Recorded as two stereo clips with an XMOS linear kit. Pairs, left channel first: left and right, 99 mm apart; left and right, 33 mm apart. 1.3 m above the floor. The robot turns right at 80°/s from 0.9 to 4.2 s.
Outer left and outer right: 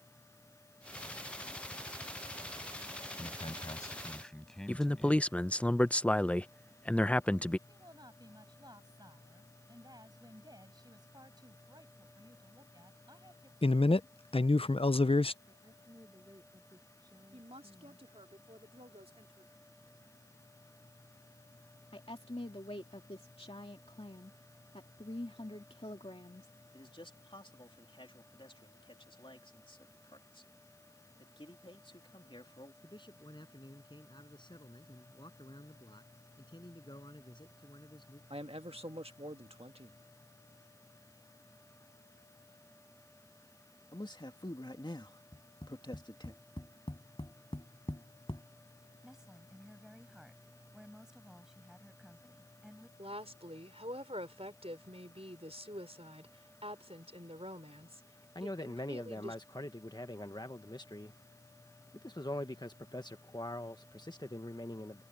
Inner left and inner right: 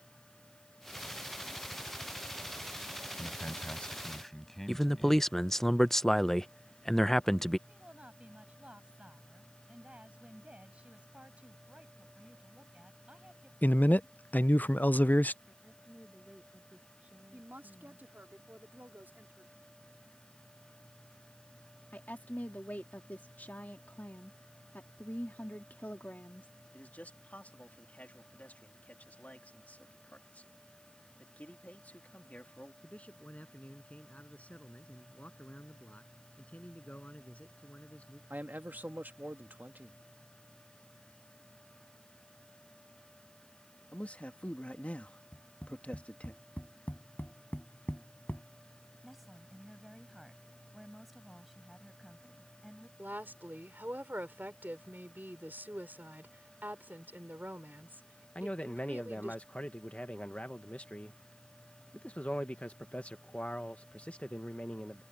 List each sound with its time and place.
3.2 s a man speaking: 95° left; by 5.3 s 175° left
4.7 s a man speaking: 10° left (ahead or behind)
7.7 s a woman speaking: 45° right (ahead or behind)
13.6 s a man speaking: 65° left (ahead or behind)
15.5 s a woman speaking: 40° right (ahead or behind)
17.3 s a woman speaking: 80° right
21.9 s a woman speaking: 70° left (ahead or behind)
26.7 s a man speaking: 55° left (ahead or behind)
32.8 s a man speaking: 50° left (ahead or behind)
38.3 s a man speaking: 75° right (ahead or behind)
43.9 s a man speaking: 50° left (ahead or behind)
45.3 s tapping: 60° left (ahead or behind)
49.0 s a woman speaking: 5° right (ahead or behind)
53.0 s a woman speaking: 80° right
58.4 s a man speaking: 45° left (ahead or behind)